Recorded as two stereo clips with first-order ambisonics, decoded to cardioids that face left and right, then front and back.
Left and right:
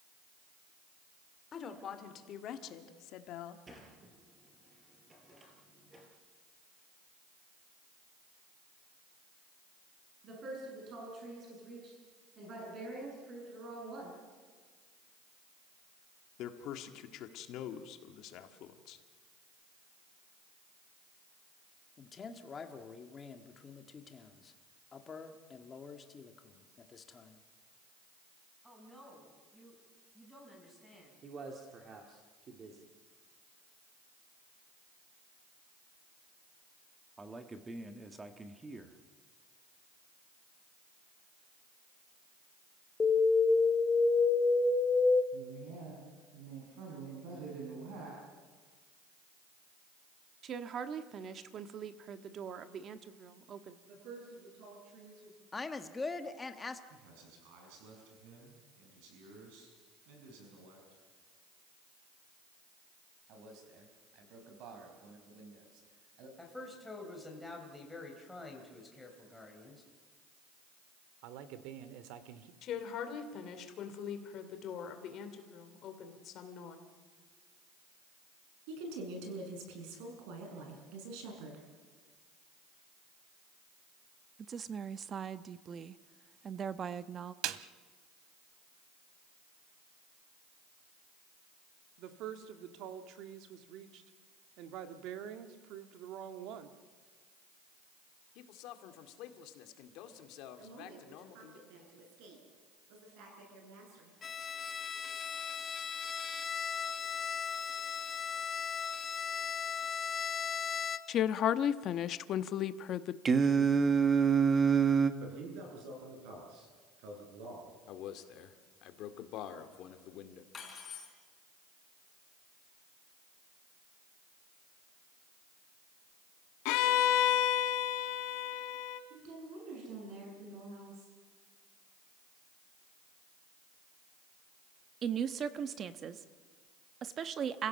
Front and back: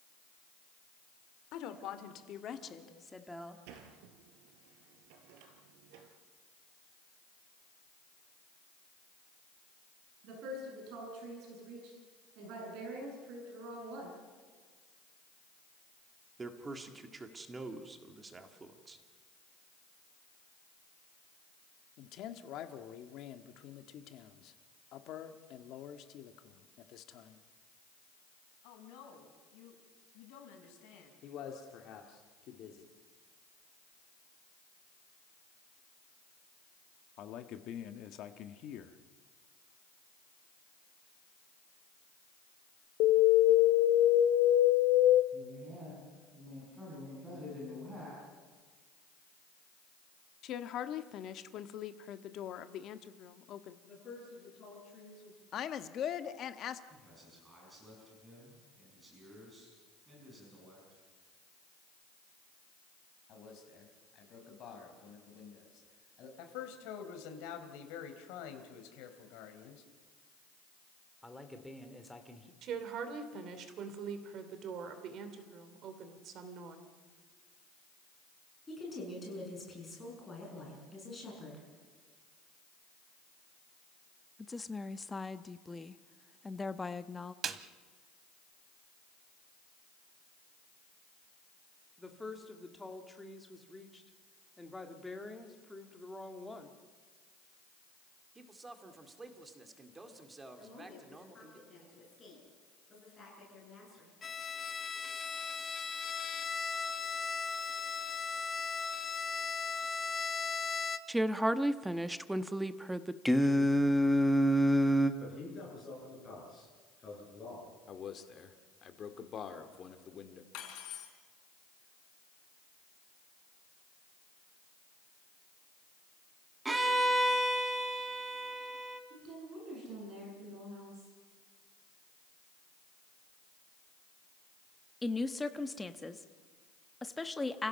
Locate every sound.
1.5 s a woman speaking: 30° left, 2.5 m; by 3.6 s 100° left, 1.5 m
3.7 s a sliding door: 170° right, 3.5 m
10.2 s a woman speaking: 150° right, 7.5 m
16.4 s a man speaking: 110° left, 1.7 m
22.0 s a man speaking: 30° left, 1.5 m
28.6 s a woman speaking: 10° right, 6 m
31.2 s a man speaking: 30° right, 2 m
37.2 s a man speaking: 15° right, 1.2 m
43.0 s an alarm: 20° left, 1.8 m
45.3 s a woman speaking: 105° right, 6.5 m
50.4 s a woman speaking: 40° right, 1.2 m
53.9 s a woman speaking: 60° right, 10 m
55.5 s a woman speaking: 20° left, 1.1 m
56.9 s a man speaking: 100° right, 6.5 m
63.3 s a man speaking: 55° right, 5 m
66.4 s a man speaking: 5° left, 3 m
71.2 s a man speaking: 85° right, 1.8 m
72.6 s a woman speaking: 135° left, 2.5 m
78.7 s a woman speaking: 80° right, 6.5 m
84.4 s a woman speaking: 65° right, 0.6 m
87.4 s a snare drum: 120° right, 0.9 m
92.0 s a woman speaking: 80° right, 1.7 m
98.3 s a man speaking: 105° left, 2.0 m
100.6 s a woman speaking: 70° right, 8.5 m
104.2 s a violin: 50° left, 0.9 m
111.1 s a woman speaking: 100° left, 0.7 m
113.2 s singing: 95° right, 1.0 m
115.2 s a man speaking: 70° right, 8.5 m
117.9 s a man speaking: 60° left, 1.8 m
120.5 s cutlery clinking: 20° left, 3.5 m
126.7 s a violin: 100° left, 1.9 m
129.1 s a woman speaking: 125° right, 9 m
135.0 s a woman speaking: 75° right, 0.9 m